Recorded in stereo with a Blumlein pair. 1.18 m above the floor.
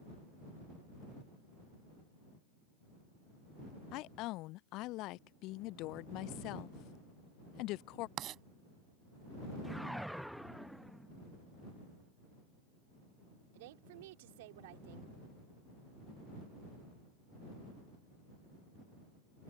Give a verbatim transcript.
I own I like being adored myself, and of course. It ain't for me to say what I think.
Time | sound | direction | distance
3.9 | a woman speaking | 40° left | ?
8.2 | writing | 30° right | ?
9.6 | a whoosh | straight ahead | ?
13.5 | a woman speaking | 50° right | ?